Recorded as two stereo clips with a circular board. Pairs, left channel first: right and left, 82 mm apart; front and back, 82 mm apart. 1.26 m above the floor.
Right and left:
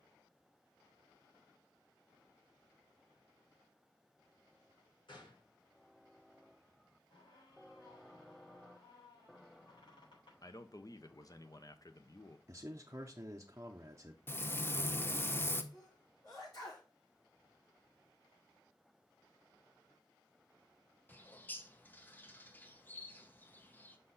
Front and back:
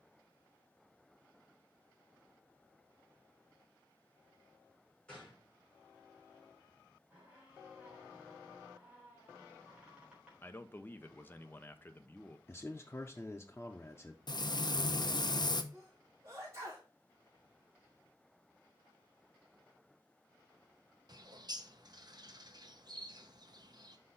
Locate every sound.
5.1 s a gunshot: 80° right, 4.5 m
7.1 s a squeak: 105° right, 3.5 m
10.4 s a man speaking: 60° right, 0.7 m
12.5 s a man speaking: 50° left, 0.6 m
14.3 s frying: 25° right, 0.6 m
15.7 s a sneeze: 125° right, 4 m
21.1 s a bird: 155° right, 0.8 m